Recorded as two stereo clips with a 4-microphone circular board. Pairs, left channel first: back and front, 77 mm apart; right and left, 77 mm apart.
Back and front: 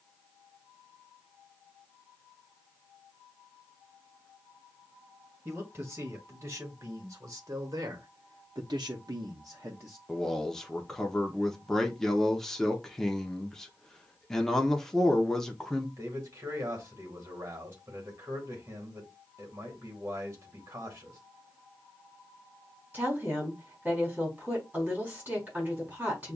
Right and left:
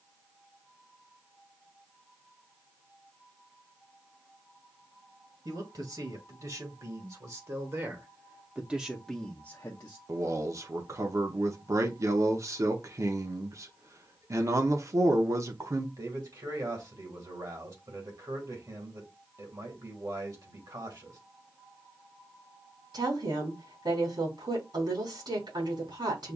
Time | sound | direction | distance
5.5 | a man speaking | 60° left | 2.5 m
10.1 | a man speaking | 100° left | 0.6 m
16.0 | a man speaking | 55° left | 1.7 m
22.9 | a woman speaking | 70° left | 3 m